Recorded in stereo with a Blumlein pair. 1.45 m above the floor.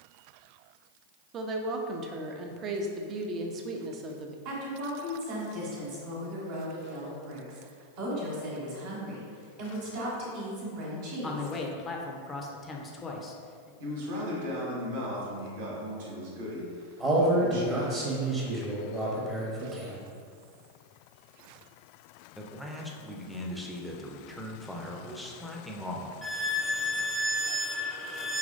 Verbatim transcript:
So they welcomed her and praised the beauty and sweetness of the baby. After walking some distance over the road of yellow bricks, Ojo said he was hungry and would stop to eat some bread and cheese. On their way, the platform crossed the Thames twice. He was rather down in the mouth when he got home to his goody. Oliver did not seem as usual while preparing for camp. At last, we began to see that the return fire was slacking off.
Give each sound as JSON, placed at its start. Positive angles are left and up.
{"t": 1.3, "sound": "a woman speaking", "azimuth_deg": -30, "distance_m": 0.5}
{"t": 4.5, "sound": "a woman speaking", "azimuth_deg": -45, "distance_m": 1.2}
{"t": 11.2, "sound": "a man speaking", "azimuth_deg": 20, "distance_m": 0.6}
{"t": 13.8, "sound": "a man speaking", "azimuth_deg": -55, "distance_m": 1.2}
{"t": 17.0, "sound": "a man speaking", "azimuth_deg": -20, "distance_m": 0.9}
{"t": 22.4, "sound": "a man speaking", "azimuth_deg": 0, "distance_m": 0.6}
{"t": 26.2, "sound": "a violin", "azimuth_deg": -10, "distance_m": 0.5}